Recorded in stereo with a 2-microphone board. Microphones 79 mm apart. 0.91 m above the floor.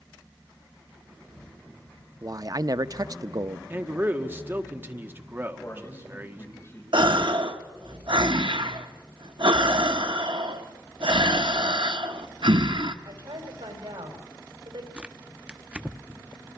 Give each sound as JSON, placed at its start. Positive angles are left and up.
{"t": 2.2, "sound": "a man speaking", "side_deg": -50, "distance_m": 0.6}
{"t": 3.7, "sound": "a man speaking", "side_deg": -25, "distance_m": 1.6}
{"t": 5.6, "sound": "a man speaking", "side_deg": 35, "distance_m": 5.5}
{"t": 6.9, "sound": "a gasp", "side_deg": -75, "distance_m": 0.9}
{"t": 13.1, "sound": "a woman speaking", "side_deg": -85, "distance_m": 4.0}
{"t": 15.0, "sound": "tearing paper", "side_deg": -15, "distance_m": 0.7}